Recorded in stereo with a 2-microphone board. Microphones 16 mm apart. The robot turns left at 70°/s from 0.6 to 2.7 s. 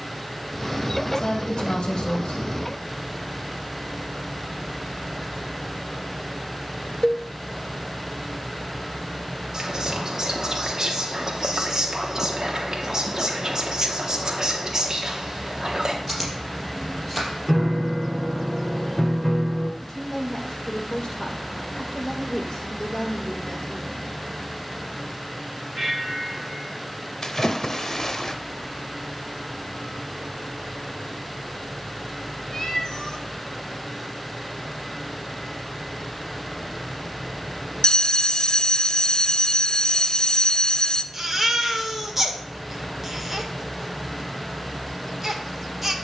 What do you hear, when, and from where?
1.1 s a woman speaking: 140° left, 2.5 m; by 2.5 s 50° left, 2.5 m
7.0 s a cowbell: 65° left (ahead or behind), 0.7 m
9.5 s whispering: 25° right (ahead or behind), 0.9 m
16.1 s chewing: 10° left (ahead or behind), 4.5 m
17.5 s a piano: 25° left (ahead or behind), 0.9 m
19.8 s a woman speaking: 30° left (ahead or behind), 2 m
25.8 s a bell: 10° right (ahead or behind), 2.5 m
27.2 s a splash: 35° left (ahead or behind), 0.7 m
32.5 s a cat meowing: 25° left (ahead or behind), 1.5 m
37.8 s a bell: 40° left (ahead or behind), 0.7 m
41.1 s a baby crying: 15° right (ahead or behind), 1.5 m